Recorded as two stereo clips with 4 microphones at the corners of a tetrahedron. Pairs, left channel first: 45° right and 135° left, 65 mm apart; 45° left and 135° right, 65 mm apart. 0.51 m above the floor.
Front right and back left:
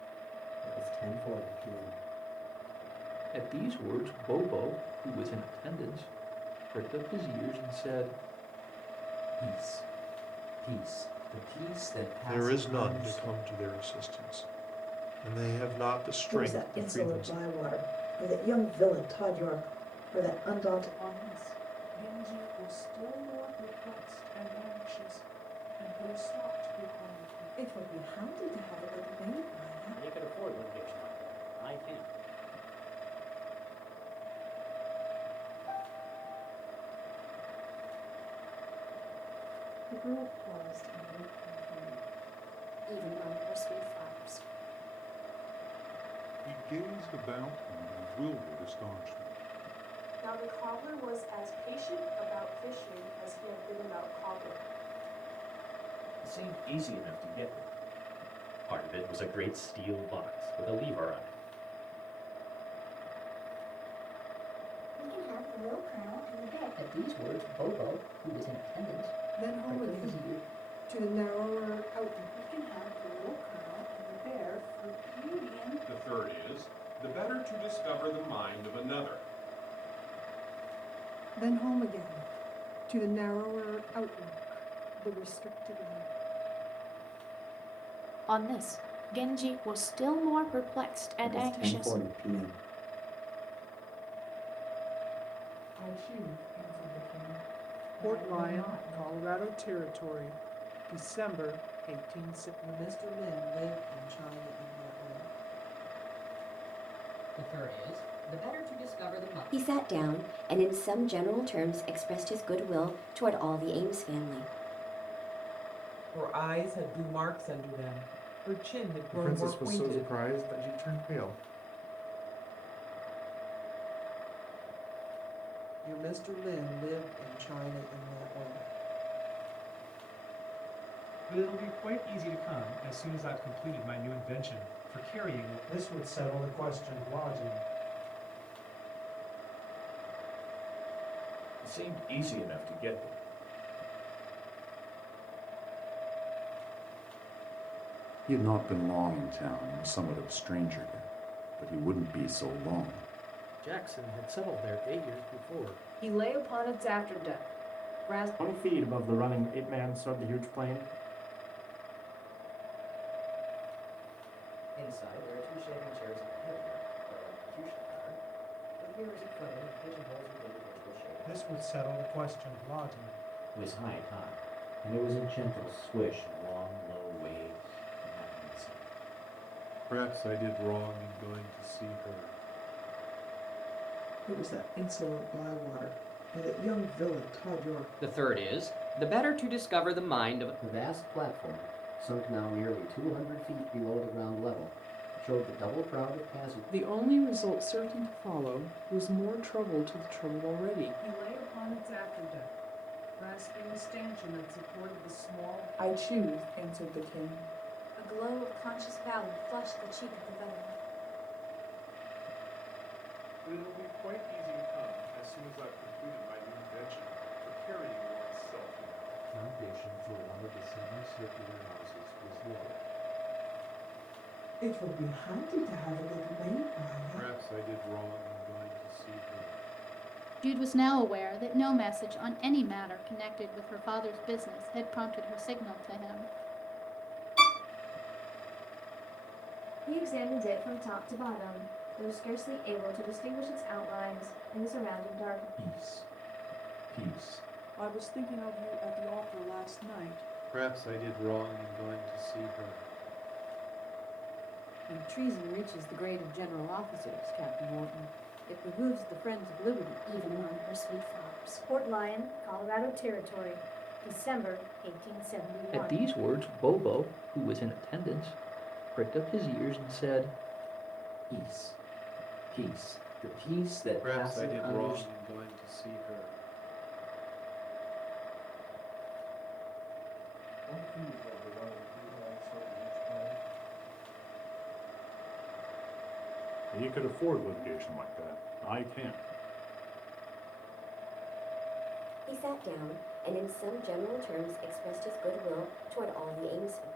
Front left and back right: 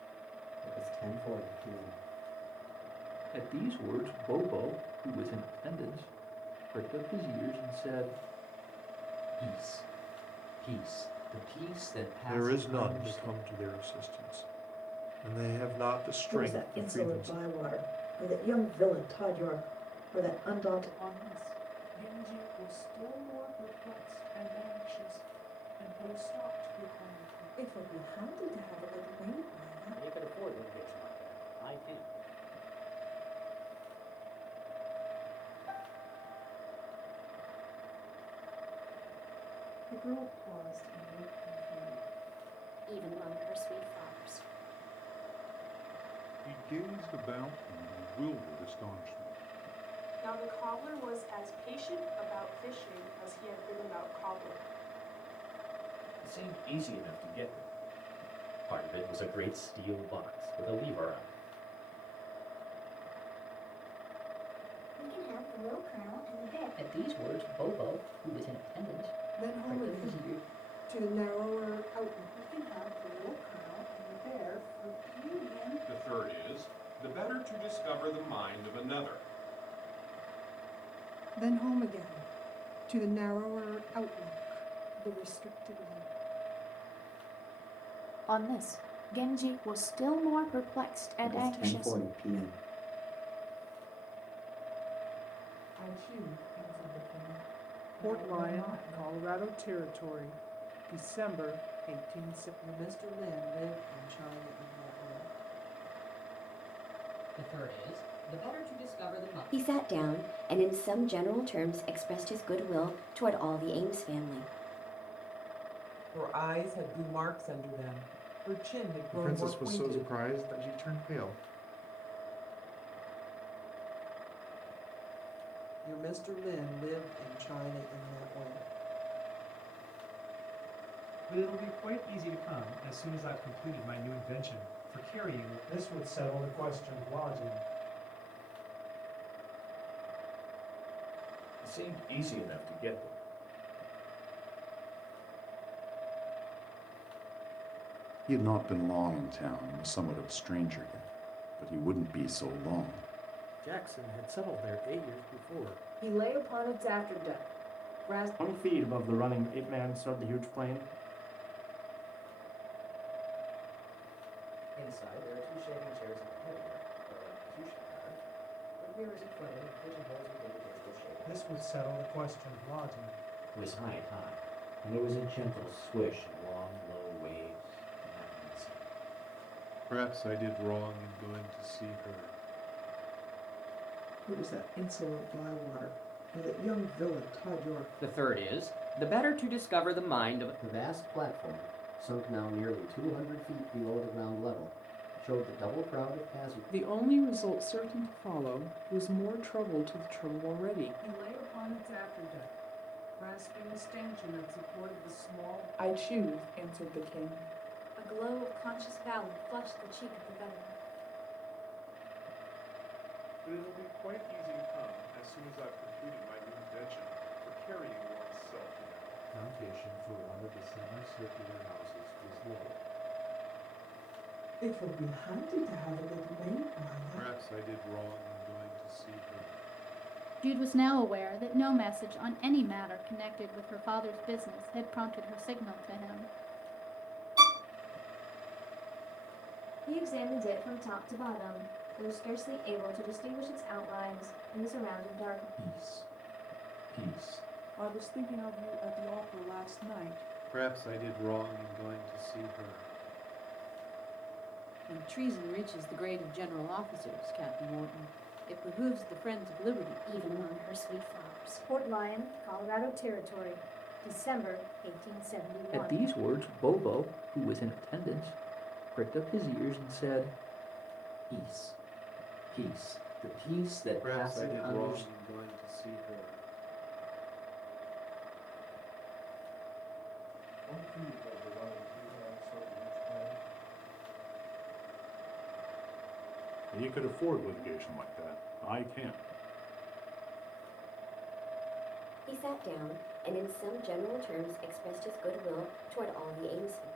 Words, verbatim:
It's ten forty p.m. At these words, Bobo, who was in attendance, pricked up his ears and said, "Peace, peace, the peace that passes There is none to come to their assistance, and they have not the strength to free themselves." That insolent Bywater, or that young villain Todd York, or that undaunted on this, Genji was still more perplexed and anxious until he stopped to recall. It would be handy to have a little maid by now. You could afford litigation like that. I can't. The girl paused and looked confused. Even among her sweet flowers. He gazed about in bewildered astonishment. Now the cobbler was as patient about fishing as he had been about cobbling. It seemed easy enough to get with. Part of it was a great steel box with a lever on it. We can have the little colonel and the bed. At these words, Bobo, who was in attendance, then home again to the narrower outlet. We can have the little colonel and the bear for beauty and... The third is, the better to discover the mind of another. Then home again to the narrower outlook, the restricted one. On this, Genji was still more perplexed and anxious. ten forty p.m. I choose, answered the king. Port Lyon, Colorado Territory, December eighteen sixty. Mister Lin lived in China in that way. The third is, the better to discover the month. He sat down and in some general terms expressed his goodwill toward all the Ames family. Her eyes had blue marks under them. Her chin had grown more pointed. The princess was so surprised that she turned pale. Your Mister Lin lived in China in that way. But it'll be quite easy to come as soon as I've completed my new invention for carrying. This would settle the question of lodging. It seemed easy enough to get them. He had not been long in town and was somewhat of a stranger yet, but he wouldn't be so long. Jackson had settled there eight years before. He lay upon its afterdeck, grasped twenty feet above the running eight-man stood the huge plane. Inside, there are two shaving chairs of a heavier electrocution pattern, but mirrors in front and pigeonholes with individual shading. This would settle the question of lodging. It was high tide, and there was a gentle swish of long, low waves. Perhaps I did wrong in going to see her. It was that insolent Bywater, or that young villain Todd York. The third is, the better to discover the mind of... The vast platform, sunk now nearly two hundred feet below the ground level, showed the double crowd of passengers. The only result certain to follow was more trouble to the trouble already. He lay upon its afterdeck, grasping a stanchion that supported the small... I choose, answered the king. A glow of conscious valor flushed the cheek of the veteran. But it'll be quite easy to come as soon as I've completed my new invention for carrying oneself. The foundation for one of the semicircular houses was low. It would be handy to have a little maid by now. Perhaps I did wrong in going to see her. Jude was now aware that no message on any matter connected with her father's business had prompted her signal to him. He examined it from top to bottom, though scarcely able to distinguish its outlines in the surrounding darkness. Peace. Peace. I was thinking of you at the opera last night. Perhaps I did wrong in going to see her. When treason reaches the grade of general officers, Captain Morton, it behooves the Friends of Liberty. Even among her sweet flowers. Port Lyon, Colorado Territory, December eighteen seventy-one. At these words, Bobo, who was in attendance, pricked up his ears and said, Peace, peace, the peace that Perhaps passes I did wrong in going to see her. One feet of the one of the You could afford litigation like that. I can't. He sat down and in some general terms expressed his goodwill toward all the Ames.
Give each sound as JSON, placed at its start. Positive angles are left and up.
{"t": 0.6, "sound": "a man speaking", "azimuth_deg": 20, "distance_m": 3.0}
{"t": 3.3, "sound": "a man speaking", "azimuth_deg": -145, "distance_m": 1.2}
{"t": 9.4, "sound": "a man speaking", "azimuth_deg": 115, "distance_m": 1.9}
{"t": 12.3, "sound": "a man speaking", "azimuth_deg": -115, "distance_m": 0.8}
{"t": 16.3, "sound": "a woman speaking", "azimuth_deg": -15, "distance_m": 5.0}
{"t": 21.0, "sound": "a woman speaking", "azimuth_deg": -10, "distance_m": 4.5}
{"t": 27.6, "sound": "a woman speaking", "azimuth_deg": 15, "distance_m": 2.0}
{"t": 29.9, "sound": "a man speaking", "azimuth_deg": 20, "distance_m": 1.7}
{"t": 35.7, "sound": "a piano", "azimuth_deg": -30, "distance_m": 3.0}
{"t": 39.9, "sound": "a woman speaking", "azimuth_deg": -5, "distance_m": 4.5}
{"t": 42.9, "sound": "a woman speaking", "azimuth_deg": 155, "distance_m": 1.4}
{"t": 46.5, "sound": "a man speaking", "azimuth_deg": 65, "distance_m": 0.6}
{"t": 50.2, "sound": "a woman speaking", "azimuth_deg": 120, "distance_m": 2.0}
{"t": 56.2, "sound": "a man speaking", "azimuth_deg": -15, "distance_m": 2.5}
{"t": 58.7, "sound": "a man speaking", "azimuth_deg": 30, "distance_m": 2.5}
{"t": 65.0, "sound": "a woman speaking", "azimuth_deg": -20, "distance_m": 3.0}
{"t": 66.8, "sound": "a man speaking", "azimuth_deg": 125, "distance_m": 1.9}
{"t": 69.4, "sound": "a woman speaking", "azimuth_deg": 5, "distance_m": 2.0}
{"t": 72.3, "sound": "a woman speaking", "azimuth_deg": 10, "distance_m": 3.0}
{"t": 75.9, "sound": "a man speaking", "azimuth_deg": 0, "distance_m": 4.5}
{"t": 81.4, "sound": "a woman speaking", "azimuth_deg": -80, "distance_m": 0.8}
{"t": 88.3, "sound": "a woman speaking", "azimuth_deg": 50, "distance_m": 0.9}
{"t": 91.2, "sound": "a man speaking", "azimuth_deg": 125, "distance_m": 1.4}
{"t": 95.8, "sound": "a woman speaking", "azimuth_deg": 5, "distance_m": 2.0}
{"t": 98.0, "sound": "a woman speaking", "azimuth_deg": -140, "distance_m": 0.7}
{"t": 102.6, "sound": "a woman speaking", "azimuth_deg": -5, "distance_m": 1.5}
{"t": 107.4, "sound": "a man speaking", "azimuth_deg": -5, "distance_m": 5.0}
{"t": 109.5, "sound": "a woman speaking", "azimuth_deg": 75, "distance_m": 1.0}
{"t": 116.1, "sound": "a woman speaking", "azimuth_deg": -165, "distance_m": 1.6}
{"t": 119.1, "sound": "a man speaking", "azimuth_deg": -20, "distance_m": 1.2}
{"t": 125.8, "sound": "a woman speaking", "azimuth_deg": 85, "distance_m": 1.5}
{"t": 131.3, "sound": "a man speaking", "azimuth_deg": 30, "distance_m": 2.5}
{"t": 135.7, "sound": "a man speaking", "azimuth_deg": 5, "distance_m": 3.0}
{"t": 141.6, "sound": "a man speaking", "azimuth_deg": 10, "distance_m": 2.0}
{"t": 148.3, "sound": "a man speaking", "azimuth_deg": 120, "distance_m": 0.8}
{"t": 153.6, "sound": "a man speaking", "azimuth_deg": -170, "distance_m": 0.9}
{"t": 156.0, "sound": "a woman speaking", "azimuth_deg": -130, "distance_m": 1.7}
{"t": 158.4, "sound": "a man speaking", "azimuth_deg": 170, "distance_m": 1.3}
{"t": 164.8, "sound": "a man speaking", "azimuth_deg": 15, "distance_m": 3.0}
{"t": 171.2, "sound": "a man speaking", "azimuth_deg": 40, "distance_m": 2.0}
{"t": 173.6, "sound": "a man speaking", "azimuth_deg": 15, "distance_m": 1.8}
{"t": 179.9, "sound": "a man speaking", "azimuth_deg": -25, "distance_m": 1.0}
{"t": 184.3, "sound": "a woman speaking", "azimuth_deg": -20, "distance_m": 4.5}
{"t": 188.0, "sound": "a man speaking", "azimuth_deg": 30, "distance_m": 0.8}
{"t": 190.6, "sound": "a man speaking", "azimuth_deg": 15, "distance_m": 4.0}
{"t": 196.7, "sound": "a woman speaking", "azimuth_deg": 90, "distance_m": 0.9}
{"t": 201.0, "sound": "a woman speaking", "azimuth_deg": 5, "distance_m": 5.0}
{"t": 205.8, "sound": "a woman speaking", "azimuth_deg": 145, "distance_m": 1.5}
{"t": 208.0, "sound": "a woman speaking", "azimuth_deg": -15, "distance_m": 1.5}
{"t": 213.4, "sound": "a man speaking", "azimuth_deg": 95, "distance_m": 1.5}
{"t": 219.3, "sound": "a man speaking", "azimuth_deg": -35, "distance_m": 2.5}
{"t": 224.6, "sound": "a woman speaking", "azimuth_deg": 10, "distance_m": 2.0}
{"t": 227.2, "sound": "a man speaking", "azimuth_deg": 120, "distance_m": 1.1}
{"t": 230.4, "sound": "a woman speaking", "azimuth_deg": -125, "distance_m": 0.7}
{"t": 237.4, "sound": "a violin", "azimuth_deg": -120, "distance_m": 0.7}
{"t": 239.9, "sound": "a woman speaking", "azimuth_deg": 10, "distance_m": 5.0}
{"t": 245.6, "sound": "a man speaking", "azimuth_deg": 0, "distance_m": 4.0}
{"t": 247.8, "sound": "a woman speaking", "azimuth_deg": -140, "distance_m": 0.7}
{"t": 250.5, "sound": "a man speaking", "azimuth_deg": 75, "distance_m": 1.1}
{"t": 254.9, "sound": "a woman speaking", "azimuth_deg": -35, "distance_m": 0.9}
{"t": 260.1, "sound": "a woman speaking", "azimuth_deg": -20, "distance_m": 2.0}
{"t": 261.7, "sound": "a woman speaking", "azimuth_deg": 15, "distance_m": 1.2}
{"t": 265.7, "sound": "a man speaking", "azimuth_deg": 25, "distance_m": 0.9}
{"t": 271.3, "sound": "a man speaking", "azimuth_deg": 0, "distance_m": 4.5}
{"t": 274.0, "sound": "a man speaking", "azimuth_deg": 50, "distance_m": 1.6}
{"t": 280.7, "sound": "a man speaking", "azimuth_deg": -15, "distance_m": 2.5}
{"t": 286.7, "sound": "a man speaking", "azimuth_deg": 5, "distance_m": 1.0}
{"t": 292.3, "sound": "a woman speaking", "azimuth_deg": 100, "distance_m": 1.7}